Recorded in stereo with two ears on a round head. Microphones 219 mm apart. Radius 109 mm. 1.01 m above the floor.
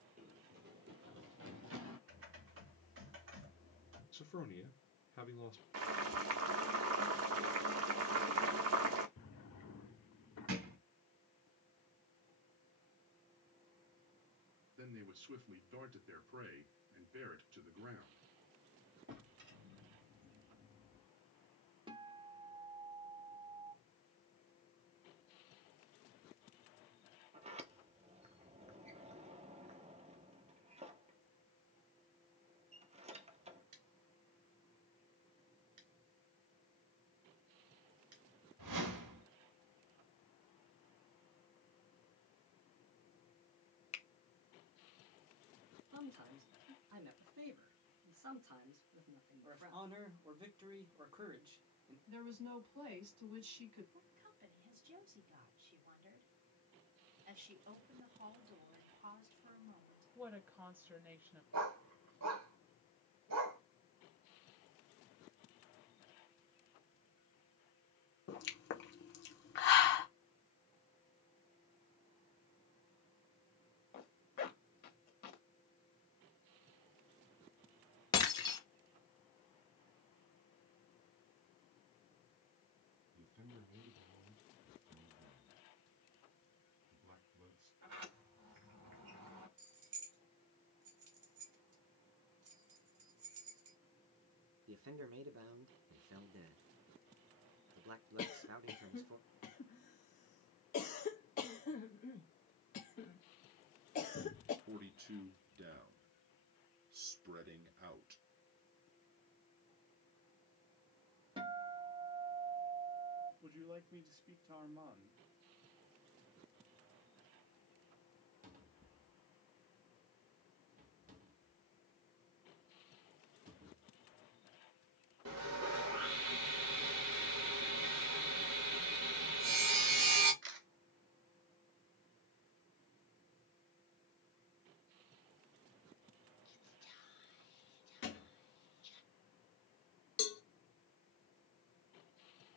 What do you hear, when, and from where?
0.2 s running footsteps: 35° right (ahead or behind), 1.3 m; by 2.0 s 60° right (ahead or behind), 1.8 m
2.1 s typing on a keyboard: 55° right (ahead or behind), 2.5 m
4.1 s a man speaking: 45° left (ahead or behind), 0.8 m
5.7 s boiling: 60° right (ahead or behind), 0.9 m
9.2 s a drawer: 75° left (ahead or behind), 1.3 m
10.5 s a thud: 75° right (ahead or behind), 1.3 m
14.8 s a man speaking: 50° right (ahead or behind), 2 m
19.1 s a drawer: 45° right (ahead or behind), 2 m
21.9 s a guitar: 20° right (ahead or behind), 0.6 m
27.3 s a sliding door: 25° right (ahead or behind), 0.6 m
33.7 s scissors: 85° right, 2 m
38.6 s a whoosh: 85° right, 1.0 m
43.9 s a finger snap: 25° left (ahead or behind), 0.5 m
45.9 s a man speaking: 85° right, 2.5 m
49.4 s a man speaking: 20° right (ahead or behind), 1.7 m
52.1 s a woman speaking: 80° right, 2.5 m
53.9 s a woman speaking: 35° right (ahead or behind), 2.5 m
60.1 s a woman speaking: 5° right (ahead or behind), 0.8 m
61.5 s a dog barking: 65° right (ahead or behind), 1.3 m
68.3 s a pop: 45° left (ahead or behind), 1.0 m
73.9 s a zipper: 40° left (ahead or behind), 1.3 m
78.1 s breaking glass: 15° left (ahead or behind), 1.3 m
83.1 s a man speaking: 60° right (ahead or behind), 3 m
87.8 s a sliding door: 80° right, 2.5 m
89.6 s keys jangling: 60° right (ahead or behind), 1.5 m
94.7 s a man speaking: 55° right (ahead or behind), 0.7 m
98.2 s a cough: 35° left (ahead or behind), 0.9 m
104.7 s a man speaking: 40° right (ahead or behind), 1.0 m
111.4 s a guitar: 20° right (ahead or behind), 1.0 m
113.4 s a man speaking: 15° right (ahead or behind), 1.5 m
118.4 s a cupboard door: 30° right (ahead or behind), 1.0 m
125.2 s sawing: 65° right (ahead or behind), 2.5 m
130.4 s a camera shutter: 50° right (ahead or behind), 0.9 m
136.4 s whispering: 45° left (ahead or behind), 1.1 m
138.0 s a thud: 50° left (ahead or behind), 1.8 m
140.2 s a cowbell: 70° left (ahead or behind), 0.7 m